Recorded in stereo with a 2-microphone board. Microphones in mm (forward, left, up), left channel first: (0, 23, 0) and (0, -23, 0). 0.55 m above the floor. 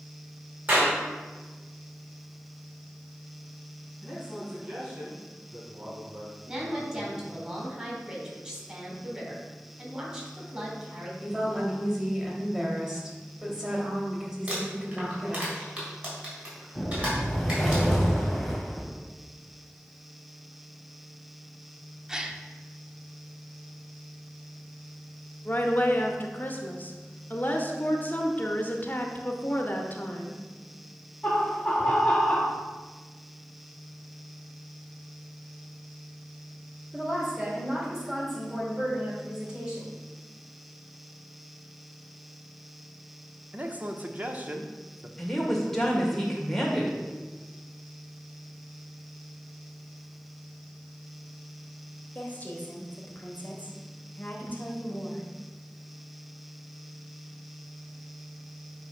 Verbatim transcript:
An excellent suggestion, said the Wobblebug. Nan went down to the long high bridge which spanned the river and watched the flood carry. He felt uneasy and embarrassed, but sat on because he simply could not get out. Right away after Christmas, unless Fort Sumter is attacked before that time. But Alaska and not Wisconsin bore the burden of the visitation. An excellent suggestion. And it was done as he commanded. Yes, Jason, said the princess, and I can tell you more.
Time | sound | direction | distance
0.7 | a clap | 40° right (ahead or behind) | 3.5 m
4.0 | a man speaking | 25° right (ahead or behind) | 3.5 m
6.5 | a woman speaking | 20° right (ahead or behind) | 2.5 m
11.2 | a woman speaking | 20° right (ahead or behind) | 2 m
14.5 | crumpling | 35° right (ahead or behind) | 3.5 m
16.8 | a whoosh | 5° left (ahead or behind) | 1.4 m
22.1 | a gasp | 15° right (ahead or behind) | 0.6 m
25.4 | a woman speaking | 40° left (ahead or behind) | 0.8 m
31.2 | laughter | 15° left (ahead or behind) | 1.3 m
36.9 | a woman speaking | 15° right (ahead or behind) | 1.9 m
43.5 | a man speaking | 35° right (ahead or behind) | 0.7 m
45.2 | a woman speaking | 5° left (ahead or behind) | 1.8 m
52.1 | a woman speaking | 40° left (ahead or behind) | 1.3 m